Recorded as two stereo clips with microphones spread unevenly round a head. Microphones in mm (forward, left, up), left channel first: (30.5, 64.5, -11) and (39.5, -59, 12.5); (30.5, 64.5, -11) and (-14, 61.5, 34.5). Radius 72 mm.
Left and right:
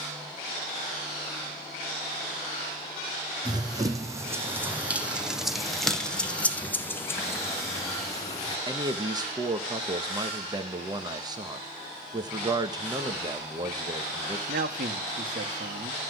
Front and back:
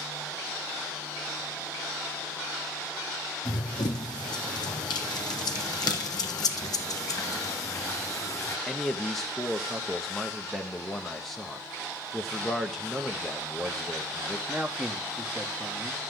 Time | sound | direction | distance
3.5 | running footsteps | 40° right | 1.9 m
8.7 | a man speaking | 25° right | 1.4 m
14.5 | a man speaking | 75° right | 1.8 m